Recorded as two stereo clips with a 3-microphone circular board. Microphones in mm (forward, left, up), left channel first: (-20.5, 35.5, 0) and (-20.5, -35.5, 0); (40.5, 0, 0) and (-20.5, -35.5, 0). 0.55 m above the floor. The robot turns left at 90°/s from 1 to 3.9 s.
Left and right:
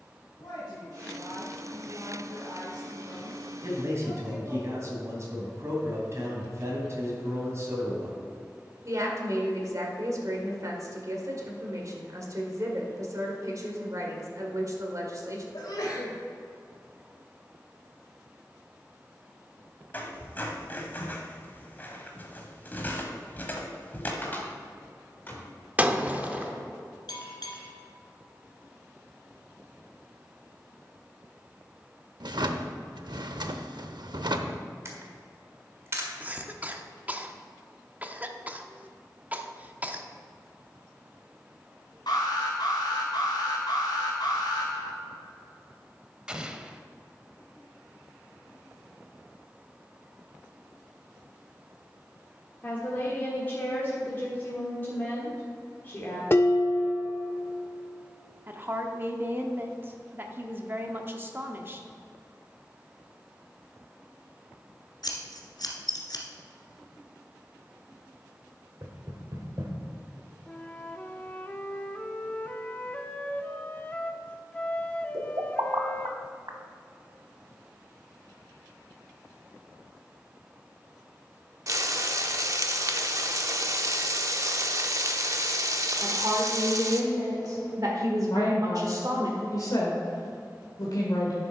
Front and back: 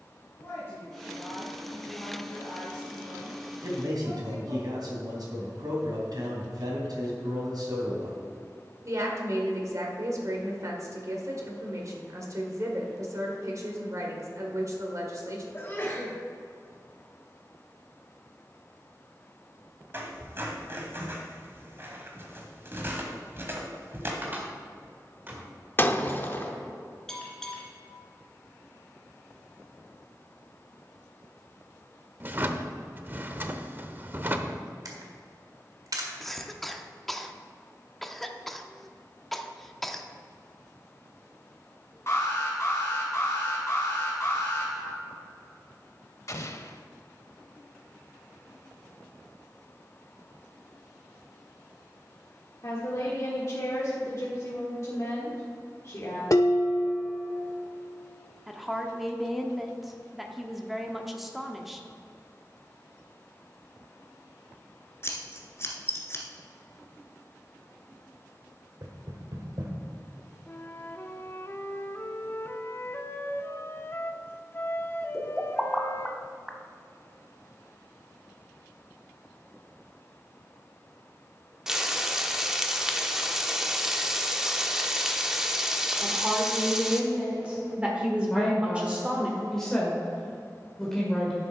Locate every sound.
0.4 s a woman speaking: 85° left, 3.5 m; by 4.6 s 175° right, 3.5 m
3.6 s a man speaking: 110° right, 3 m; by 8.2 s 135° right, 3 m
8.8 s a woman speaking: 120° right, 1.8 m
15.5 s a sneeze: 85° left, 3 m
19.9 s a squeak: 155° left, 1.3 m
24.2 s a cupboard door: 150° left, 1.6 m
25.8 s breaking glass: 25° right, 0.7 m
27.1 s a bell: 110° left, 2 m
32.2 s a drawer: 90° right, 0.6 m
34.9 s a camera shutter: 135° right, 1.5 m
36.2 s a cough: 50° right, 0.7 m
42.1 s an alarm: 80° left, 3 m
46.3 s an explosion: 15° right, 0.6 m
52.6 s a woman speaking: 40° left, 1.6 m
56.3 s dishes clattering: 45° left, 0.8 m
58.5 s a woman speaking: 65° right, 0.9 m
65.0 s scissors: 80° left, 1.3 m
68.8 s knocking: 125° right, 1.4 m
70.5 s a flute: 35° left, 0.6 m
75.1 s a pop: 65° right, 0.9 m
81.7 s frying: 70° right, 0.7 m
86.0 s a woman speaking: 80° right, 1.2 m
88.3 s a woman speaking: 110° left, 1.7 m